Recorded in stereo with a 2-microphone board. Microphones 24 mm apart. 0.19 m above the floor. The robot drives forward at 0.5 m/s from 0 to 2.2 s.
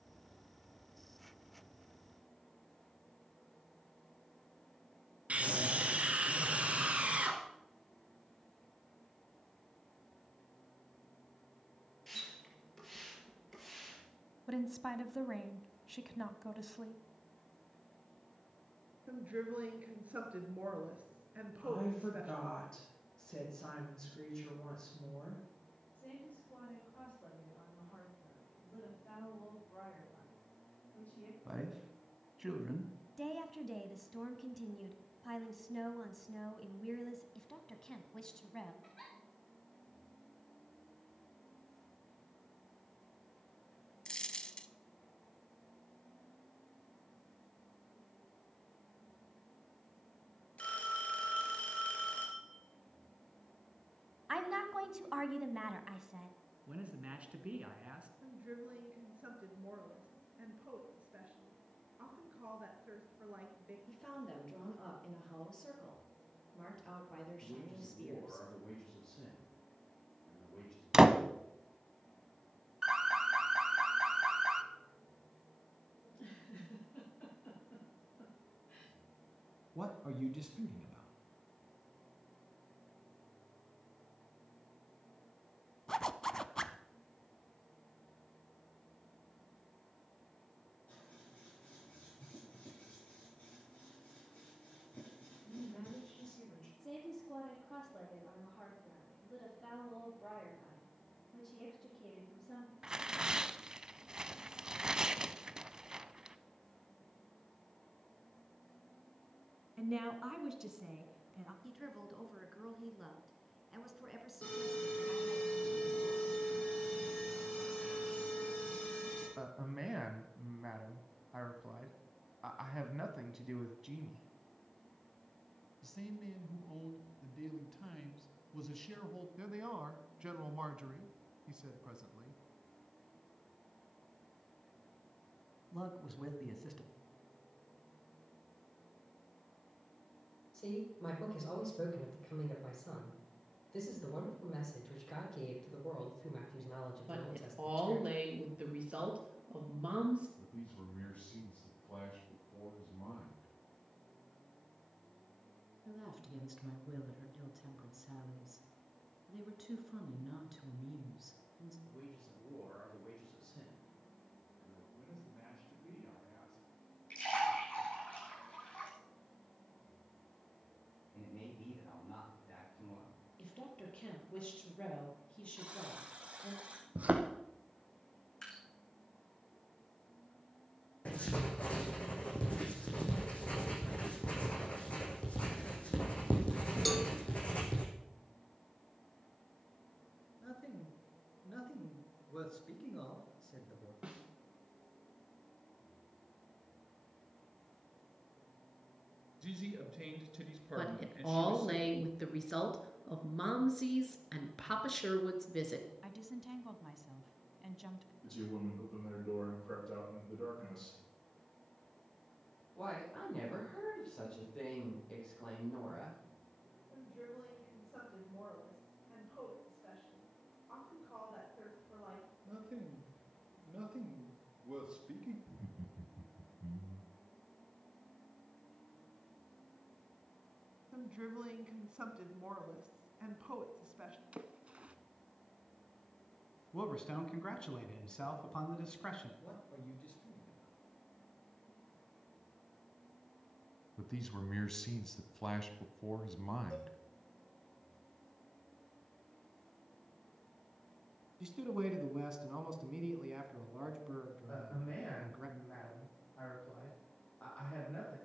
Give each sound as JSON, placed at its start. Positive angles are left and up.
{"t": 5.3, "sound": "a scream", "side_deg": -60, "distance_m": 2.5}
{"t": 12.1, "sound": "a splash", "side_deg": 15, "distance_m": 4.5}
{"t": 14.5, "sound": "a woman speaking", "side_deg": 5, "distance_m": 1.0}
{"t": 19.1, "sound": "a woman speaking", "side_deg": -65, "distance_m": 3.0}
{"t": 21.6, "sound": "a woman speaking", "side_deg": 30, "distance_m": 8.0}
{"t": 25.9, "sound": "a woman speaking", "side_deg": 80, "distance_m": 8.5}
{"t": 31.4, "sound": "a man speaking", "side_deg": -5, "distance_m": 1.5}
{"t": 33.2, "sound": "a woman speaking", "side_deg": 5, "distance_m": 1.0}
{"t": 37.4, "sound": "a woman speaking", "side_deg": 25, "distance_m": 1.1}
{"t": 38.8, "sound": "a giggle", "side_deg": 20, "distance_m": 6.5}
{"t": 44.0, "sound": "a dropped coin", "side_deg": 35, "distance_m": 0.7}
{"t": 50.6, "sound": "a phone ringing", "side_deg": 60, "distance_m": 2.5}
{"t": 54.3, "sound": "a woman speaking", "side_deg": -20, "distance_m": 1.3}
{"t": 56.7, "sound": "a man speaking", "side_deg": -55, "distance_m": 2.0}
{"t": 58.2, "sound": "a woman speaking", "side_deg": -60, "distance_m": 3.0}
{"t": 63.9, "sound": "a woman speaking", "side_deg": 30, "distance_m": 4.5}
{"t": 67.4, "sound": "a man speaking", "side_deg": 30, "distance_m": 5.0}
{"t": 70.9, "sound": "a door slam", "side_deg": -25, "distance_m": 0.8}
{"t": 72.8, "sound": "an alarm", "side_deg": -20, "distance_m": 0.8}
{"t": 76.0, "sound": "a giggle", "side_deg": 85, "distance_m": 8.5}
{"t": 79.8, "sound": "a man speaking", "side_deg": -10, "distance_m": 1.3}
{"t": 85.9, "sound": "a zipper", "side_deg": 25, "distance_m": 0.5}
{"t": 90.9, "sound": "scissors", "side_deg": 80, "distance_m": 9.5}
{"t": 95.4, "sound": "a woman speaking", "side_deg": 30, "distance_m": 9.5}
{"t": 96.8, "sound": "a woman speaking", "side_deg": 25, "distance_m": 6.5}
{"t": 102.8, "sound": "tearing paper", "side_deg": -30, "distance_m": 0.6}
{"t": 109.8, "sound": "a woman speaking", "side_deg": -20, "distance_m": 1.8}
{"t": 111.6, "sound": "a woman speaking", "side_deg": -5, "distance_m": 2.5}
{"t": 114.4, "sound": "an alarm", "side_deg": 60, "distance_m": 5.0}
{"t": 119.4, "sound": "a man speaking", "side_deg": -10, "distance_m": 1.0}
{"t": 125.8, "sound": "a man speaking", "side_deg": 15, "distance_m": 1.3}
{"t": 129.4, "sound": "a man speaking", "side_deg": -35, "distance_m": 1.2}
{"t": 135.7, "sound": "a man speaking", "side_deg": 10, "distance_m": 1.8}
{"t": 140.5, "sound": "a man speaking", "side_deg": 35, "distance_m": 7.0}
{"t": 147.1, "sound": "a woman speaking", "side_deg": -55, "distance_m": 4.0}
{"t": 150.4, "sound": "a man speaking", "side_deg": 80, "distance_m": 7.5}
{"t": 155.8, "sound": "a woman speaking", "side_deg": 0, "distance_m": 2.5}
{"t": 161.9, "sound": "a man speaking", "side_deg": 35, "distance_m": 8.5}
{"t": 164.9, "sound": "a man speaking", "side_deg": 25, "distance_m": 8.0}
{"t": 167.1, "sound": "a splash", "side_deg": 60, "distance_m": 9.5}
{"t": 171.1, "sound": "a man speaking", "side_deg": 55, "distance_m": 9.0}
{"t": 173.4, "sound": "a woman speaking", "side_deg": 55, "distance_m": 4.5}
{"t": 175.6, "sound": "a buzzer", "side_deg": -55, "distance_m": 2.5}
{"t": 176.9, "sound": "a thud", "side_deg": -75, "distance_m": 1.6}
{"t": 178.4, "sound": "dripping", "side_deg": 30, "distance_m": 6.0}
{"t": 181.1, "sound": "writing", "side_deg": 60, "distance_m": 3.0}
{"t": 186.8, "sound": "a cowbell", "side_deg": 0, "distance_m": 1.1}
{"t": 190.4, "sound": "a man speaking", "side_deg": 25, "distance_m": 3.0}
{"t": 194.0, "sound": "a snare drum", "side_deg": -35, "distance_m": 3.5}
{"t": 199.4, "sound": "a man speaking", "side_deg": -20, "distance_m": 3.0}
{"t": 200.8, "sound": "a woman speaking", "side_deg": 10, "distance_m": 2.5}
{"t": 206.0, "sound": "a woman speaking", "side_deg": 0, "distance_m": 1.1}
{"t": 208.2, "sound": "a man speaking", "side_deg": 20, "distance_m": 7.5}
{"t": 212.8, "sound": "a woman speaking", "side_deg": 40, "distance_m": 8.0}
{"t": 216.9, "sound": "a woman speaking", "side_deg": 10, "distance_m": 6.5}
{"t": 222.4, "sound": "a man speaking", "side_deg": -30, "distance_m": 3.0}
{"t": 225.5, "sound": "laughter", "side_deg": -25, "distance_m": 1.1}
{"t": 230.9, "sound": "a woman speaking", "side_deg": -40, "distance_m": 1.7}
{"t": 234.3, "sound": "a splash", "side_deg": -55, "distance_m": 0.8}
{"t": 236.7, "sound": "a man speaking", "side_deg": 35, "distance_m": 2.0}
{"t": 239.4, "sound": "a man speaking", "side_deg": 65, "distance_m": 4.0}
{"t": 244.0, "sound": "a man speaking", "side_deg": 20, "distance_m": 1.0}
{"t": 246.7, "sound": "a cowbell", "side_deg": 45, "distance_m": 9.0}
{"t": 251.4, "sound": "a man speaking", "side_deg": -20, "distance_m": 2.0}
{"t": 254.5, "sound": "a man speaking", "side_deg": 50, "distance_m": 8.0}